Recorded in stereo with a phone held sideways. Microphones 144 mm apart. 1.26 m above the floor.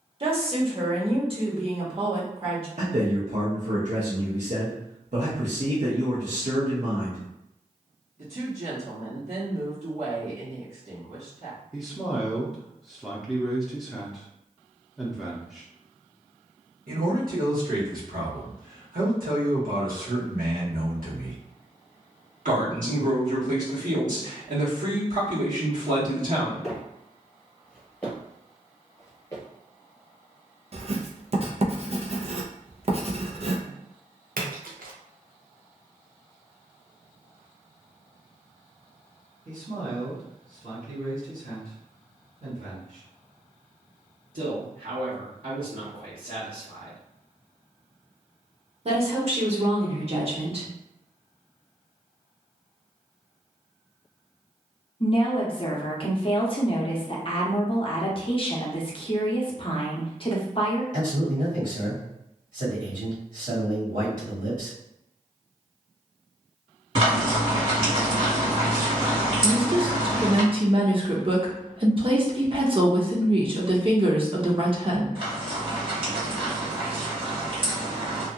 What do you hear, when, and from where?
0.2 s a woman speaking: 40° right (ahead or behind), 1.0 m
2.8 s a man speaking: 55° right (ahead or behind), 0.7 m
8.2 s a woman speaking: 50° right (ahead or behind), 1.0 m
11.7 s a man speaking: centre (ahead or behind), 0.6 m
16.9 s a man speaking: 90° right, 1.2 m
22.4 s a man speaking: 70° right (ahead or behind), 1.3 m
26.6 s footsteps: centre (ahead or behind), 1.7 m; by 29.5 s 20° left (ahead or behind), 1.3 m
30.7 s writing: 45° right (ahead or behind), 0.5 m
34.4 s a splash: 85° right, 0.6 m
39.5 s a man speaking: 70° right (ahead or behind), 1.7 m
44.3 s a man speaking: 75° right (ahead or behind), 1.2 m
48.9 s a woman speaking: 45° right (ahead or behind), 1.2 m
55.0 s a woman speaking: 40° left (ahead or behind), 0.7 m
60.9 s a man speaking: 65° right (ahead or behind), 1.7 m
67.0 s frying: 40° right (ahead or behind), 1.8 m
69.4 s a woman speaking: 40° right (ahead or behind), 0.7 m
75.2 s frying: 40° right (ahead or behind), 1.1 m